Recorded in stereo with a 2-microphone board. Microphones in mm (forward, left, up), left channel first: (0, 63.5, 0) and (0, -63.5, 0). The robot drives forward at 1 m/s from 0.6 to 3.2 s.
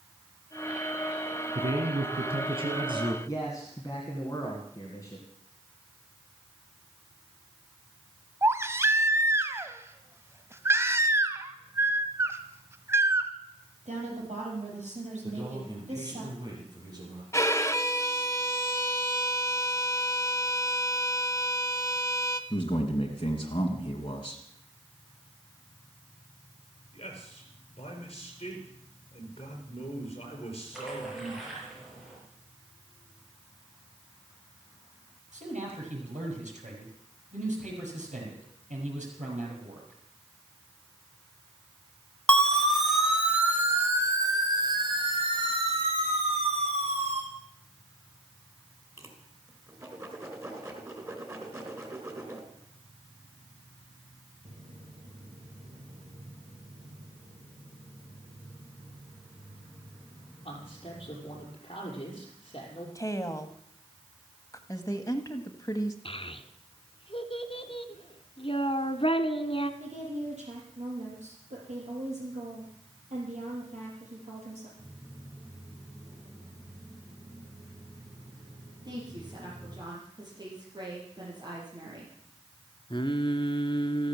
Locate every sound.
1.6 s a man speaking: 55° right (ahead or behind), 1.6 m; by 3.2 s 40° right (ahead or behind), 2 m
3.3 s a man speaking: 30° left (ahead or behind), 2.5 m
8.4 s a baby crying: 20° right (ahead or behind), 0.9 m
13.8 s a woman speaking: 75° right (ahead or behind), 8 m
15.2 s a man speaking: 35° right (ahead or behind), 6 m
17.3 s a violin: 25° left (ahead or behind), 0.8 m
22.5 s a man speaking: 45° left (ahead or behind), 2 m
26.9 s a man speaking: 50° left (ahead or behind), 5 m
30.7 s a splash: 5° right (ahead or behind), 5.5 m
35.3 s a man speaking: 80° right, 6.5 m
42.3 s a siren: 10° left (ahead or behind), 2 m; by 47.2 s 60° right (ahead or behind), 3.5 m
49.0 s a whoosh: 25° right (ahead or behind), 3 m
54.5 s footsteps: 65° right (ahead or behind), 3 m; by 61.5 s 35° right (ahead or behind), 11.5 m
60.5 s a man speaking: 45° left (ahead or behind), 6 m
63.0 s a woman speaking: 25° left (ahead or behind), 1.4 m
64.7 s a woman speaking: 25° left (ahead or behind), 1.2 m
66.0 s a child speaking: 50° left (ahead or behind), 1.3 m
69.8 s a woman speaking: 70° right (ahead or behind), 7.5 m
74.8 s footsteps: 25° right (ahead or behind), 8 m; by 79.8 s 40° right (ahead or behind), 5.5 m
78.8 s a woman speaking: 35° right (ahead or behind), 5.5 m
82.9 s singing: 40° left (ahead or behind), 1.1 m